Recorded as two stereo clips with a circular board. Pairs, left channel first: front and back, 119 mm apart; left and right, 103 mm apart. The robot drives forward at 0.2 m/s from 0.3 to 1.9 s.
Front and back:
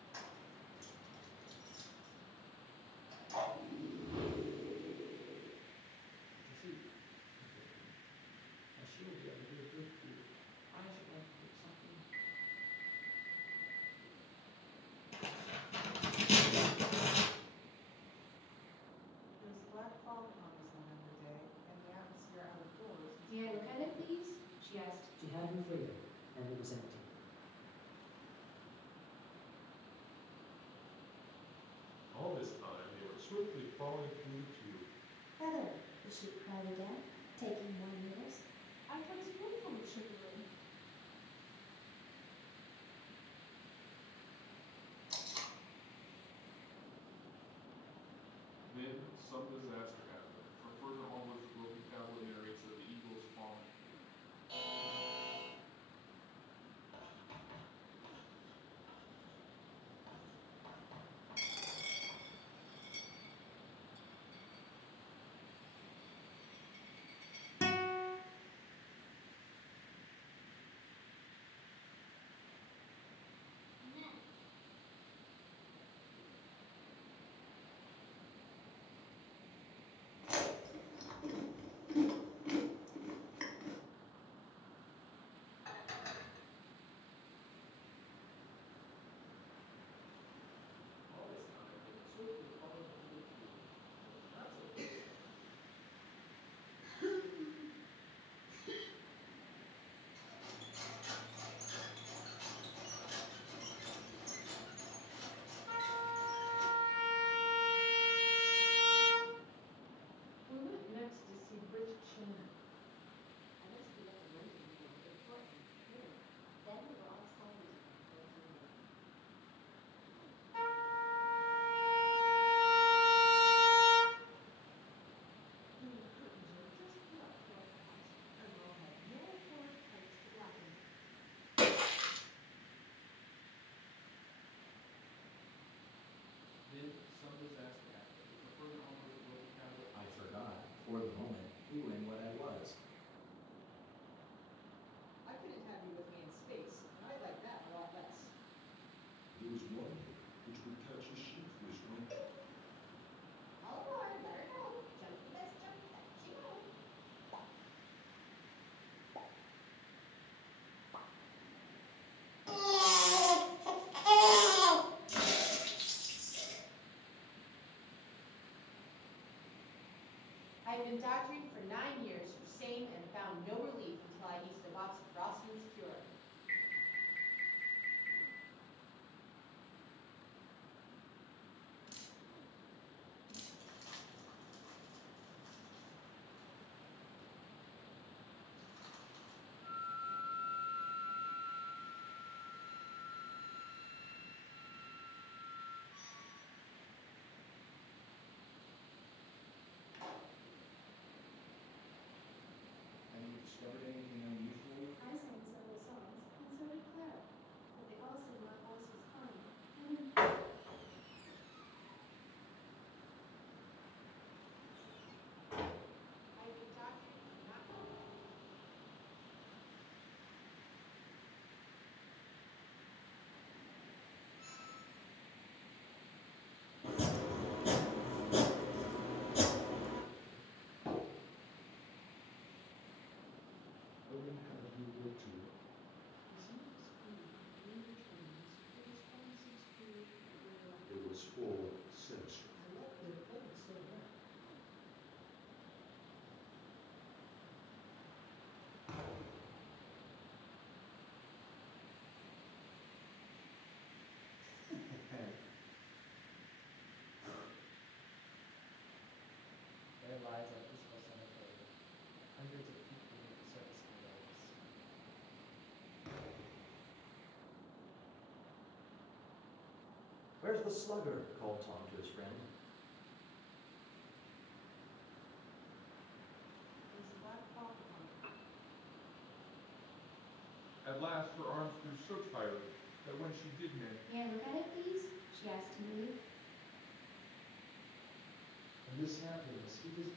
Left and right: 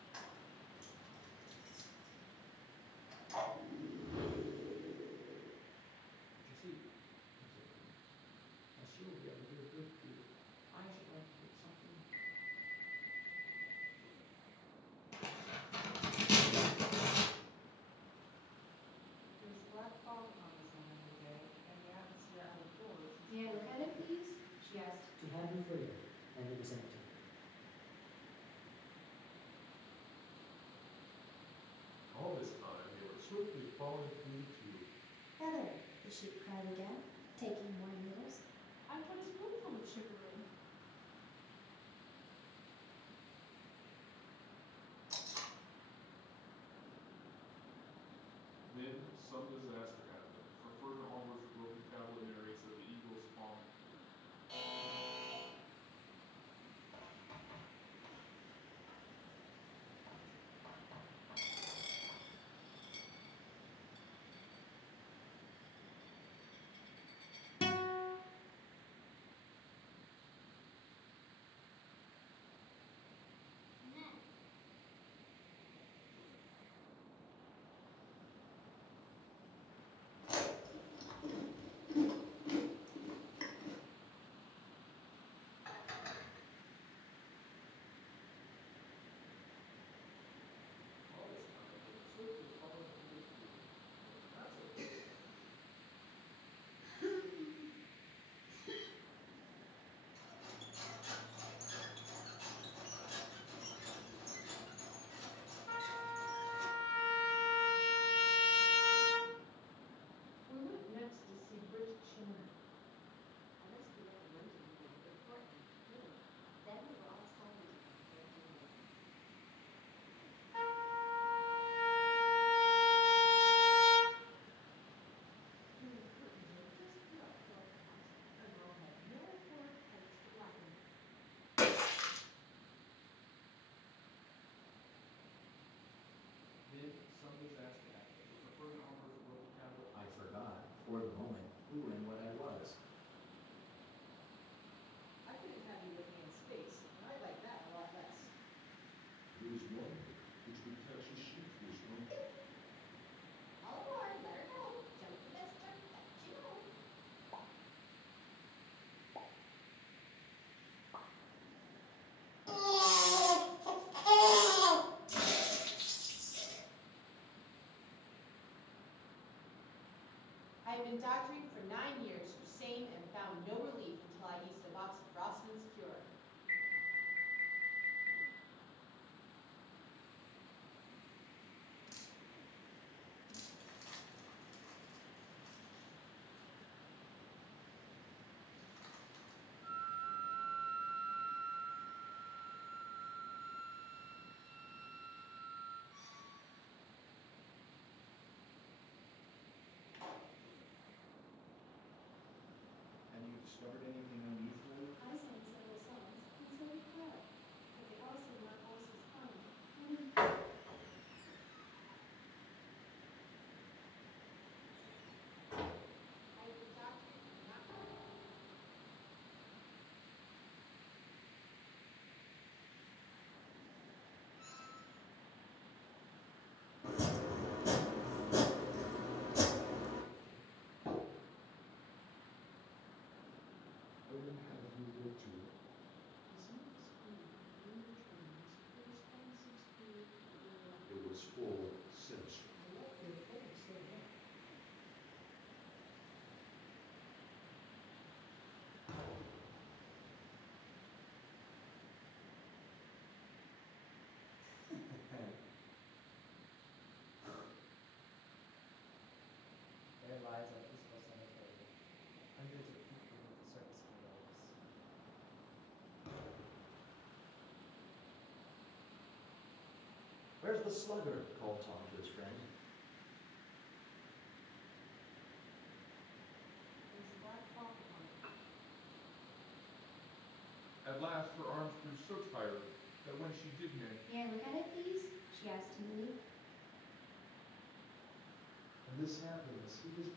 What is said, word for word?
She'll be able to do good for you. I should like to put something. There's black fog on the sky today, and the atmosphere out of doors is May I look at it, cloudy. please? She asked to have me there, and it was empty. All this time, they were swiftly falling through the tube. Heather, the sheep cried again, taking more needles. I put a spoonful of sugar in. Then some disaster happened, for further on was the broken cavalarius of the eagles falling. Amen. All this time, they were swiftly falling through the tube. It was not so quick. We went next to see Bridget Shannon. I must be recommending her to the court and killed. Then we were all silent again for a few minutes. When the curtains were just put up toward the house, and all had no cord pipes to blacken them. Then some disaster happened, for further on was the broken cavalry. I forgot, for the moment, who and what I was. I couldn't have you with me in space, and I'd like that a lot less. There was one book which would catch a sheepfish when... All aboard, let her go. Jump the best jump that you know. I'd been doctoring for nine years for same and found no relief until I used a box of Rossman's Cure. Have you discovered anything unusual? I sang several songs, and so did Clara. But they all said my voice was fine, and when... I'd been doctoring for nine... I would have you here too. As soon as we learned the terms, it was fun since we were... It was full cinch. I love their playing so well. There lies our peaceful cemetery. Hundreds of feet beneath the surface of the waves. Where's the slugger? Called Tom to his friend. There's a black fog on the... At last, her arms grew so tired that when she did manage... May I look at it, please? She asked timidly. And this happens because...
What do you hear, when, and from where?
0.1 s keys jangling: 155° right, 0.7 m; by 3.5 s 170° right, 0.8 m
3.5 s a whoosh: 130° right, 0.5 m
6.3 s a man speaking: 135° left, 1.2 m
12.1 s an alarm: 65° left, 0.9 m
15.1 s tearing paper: 25° left, 0.9 m
19.4 s a woman speaking: 50° left, 1.0 m
23.3 s a woman speaking: 80° left, 1.9 m
25.2 s a man speaking: 95° left, 1.7 m
32.1 s a man speaking: 80° right, 1.0 m
35.4 s a woman speaking: 5° left, 1.1 m
38.9 s a woman speaking: 35° left, 1.3 m
45.1 s tape being pulled: 150° right, 0.8 m
48.7 s a man speaking: 120° right, 1.6 m
54.5 s a buzzer: 170° left, 1.0 m
56.9 s writing: 135° left, 1.1 m
61.4 s a dropped coin: 115° left, 0.6 m
67.6 s a guitar: 70° left, 0.6 m
73.8 s a woman speaking: 175° left, 1.6 m
80.2 s chewing: 100° left, 0.9 m
85.7 s dishes clattering: 45° left, 0.9 m
91.1 s a man speaking: 125° right, 1.4 m
94.8 s a gasp: 135° right, 1.3 m
100.2 s cutlery clinking: 85° left, 1.8 m
105.7 s a trumpet: 135° left, 0.9 m
110.5 s a woman speaking: 70° left, 1.3 m
113.6 s a woman speaking: 45° left, 1.5 m
120.5 s a trumpet: 35° left, 1.0 m
125.8 s a woman speaking: 90° right, 1.5 m
131.6 s a splash: 145° left, 0.6 m
136.7 s a man speaking: 90° left, 1.0 m
139.9 s a man speaking: 170° right, 1.7 m
145.2 s a woman speaking: 135° left, 1.3 m
149.3 s a man speaking: 85° left, 1.4 m
152.1 s a cowbell: 90° left, 1.0 m
153.6 s a woman speaking: 175° left, 1.0 m
157.3 s a pop: 175° left, 0.5 m
162.5 s a baby crying: 100° left, 0.9 m
165.1 s a crack: 85° left, 1.8 m
170.7 s a woman speaking: 60° left, 1.5 m
176.5 s an alarm: 100° left, 1.3 m
181.9 s dripping: 140° left, 0.7 m
183.5 s crumpling: 50° left, 1.9 m
189.6 s a flute: straight behind, 0.9 m
195.9 s a squeak: 110° left, 1.0 m
199.9 s a pop: 145° right, 0.9 m
203.1 s a man speaking: 35° left, 1.6 m
205.0 s a woman speaking: 60° left, 1.9 m
210.2 s a door slam: 75° left, 1.6 m
216.4 s a woman speaking: 140° right, 1.0 m
217.7 s a piano: 20° left, 0.5 m
224.4 s a squeak: 45° left, 1.1 m
226.8 s chopping: 35° left, 1.2 m
230.1 s a doorbell: 95° right, 1.8 m
234.1 s a man speaking: 110° left, 2.0 m
236.2 s a woman speaking: 70° left, 1.5 m
240.9 s a man speaking: 90° left, 1.7 m
242.6 s a man speaking: 160° right, 1.1 m
248.9 s an explosion: 100° left, 0.9 m
254.4 s laughter: 70° left, 1.0 m
257.2 s breathing: 140° right, 0.5 m
260.0 s a man speaking: 130° left, 1.7 m
266.1 s an explosion: 85° left, 0.7 m
270.4 s a man speaking: 135° right, 1.4 m
276.9 s a woman speaking: 70° right, 1.0 m
278.2 s a piano: 150° right, 0.5 m
280.8 s a man speaking: 40° right, 1.2 m
284.1 s a woman speaking: 160° left, 1.3 m
288.9 s a man speaking: 175° left, 1.3 m